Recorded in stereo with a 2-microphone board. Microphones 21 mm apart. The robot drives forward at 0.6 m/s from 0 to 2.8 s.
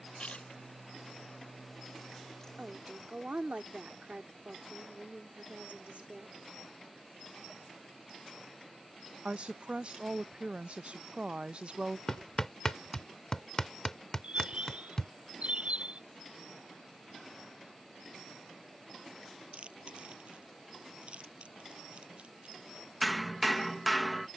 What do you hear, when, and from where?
0.2 s a splash: 60° left (ahead or behind); by 3.3 s 25° left (ahead or behind)
2.6 s a woman speaking: 85° right; by 6.4 s 80° right
9.2 s a woman speaking: 50° right (ahead or behind)
12.1 s hammering: 25° left (ahead or behind)
14.2 s a bird: 70° right (ahead or behind)
19.5 s chewing: 65° right (ahead or behind)
23.0 s hammering: 5° left (ahead or behind)